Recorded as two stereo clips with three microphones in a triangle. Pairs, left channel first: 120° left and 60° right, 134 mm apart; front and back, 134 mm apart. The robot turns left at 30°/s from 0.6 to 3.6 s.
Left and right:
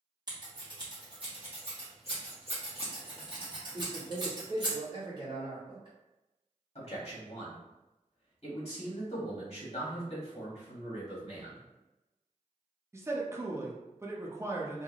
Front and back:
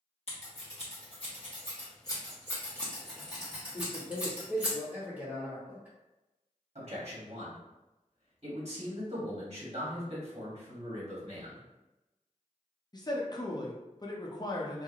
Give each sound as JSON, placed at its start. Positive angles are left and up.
{"t": 0.3, "sound": "scissors", "azimuth_deg": -10, "distance_m": 1.5}
{"t": 3.7, "sound": "a man speaking", "azimuth_deg": -105, "distance_m": 1.9}
{"t": 6.8, "sound": "a man speaking", "azimuth_deg": 155, "distance_m": 1.4}
{"t": 12.9, "sound": "a man speaking", "azimuth_deg": -10, "distance_m": 0.5}